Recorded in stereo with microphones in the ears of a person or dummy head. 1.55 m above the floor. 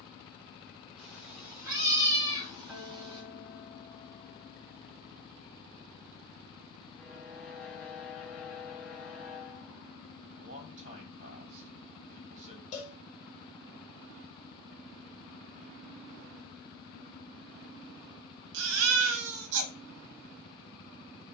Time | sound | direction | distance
1.0 | a cat meowing | 5° right (ahead or behind) | 2.5 m
2.7 | a guitar | 5° right (ahead or behind) | 2.5 m
7.0 | a violin | centre (ahead or behind) | 4 m
10.4 | a man speaking | 40° right (ahead or behind) | 3.5 m
12.7 | a cowbell | 40° left (ahead or behind) | 2 m
18.5 | a baby crying | 60° right (ahead or behind) | 1.3 m